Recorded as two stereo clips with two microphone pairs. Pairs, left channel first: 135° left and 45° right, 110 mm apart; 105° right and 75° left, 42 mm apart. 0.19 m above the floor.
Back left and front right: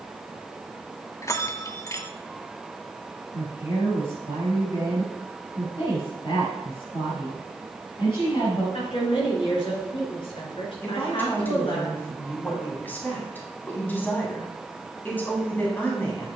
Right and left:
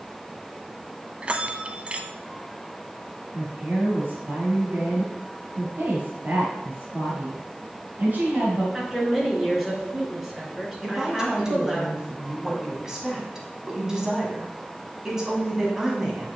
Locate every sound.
1.2 s a bell: 105° left, 0.5 m
3.3 s a woman speaking: 110° left, 3 m
8.7 s a woman speaking: 155° left, 3 m
10.8 s a woman speaking: 110° left, 1.5 m